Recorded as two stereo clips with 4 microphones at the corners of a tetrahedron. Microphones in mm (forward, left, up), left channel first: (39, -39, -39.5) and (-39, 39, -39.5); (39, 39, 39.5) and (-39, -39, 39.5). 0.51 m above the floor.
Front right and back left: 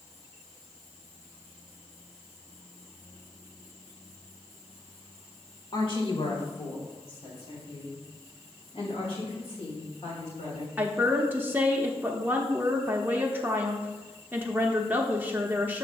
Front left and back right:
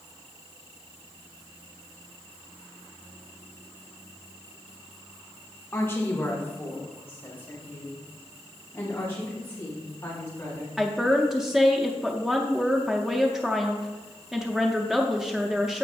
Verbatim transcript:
Archie, you are a fool, said Sir Hugh. And Archie could see by his brother. I burn to say if but one word by way of triumph, and to render doubly sure their assurance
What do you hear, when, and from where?
5.7 s a woman speaking: 20° right, 1.5 m; by 10.7 s 30° right, 5.5 m
10.8 s a woman speaking: 145° left, 0.6 m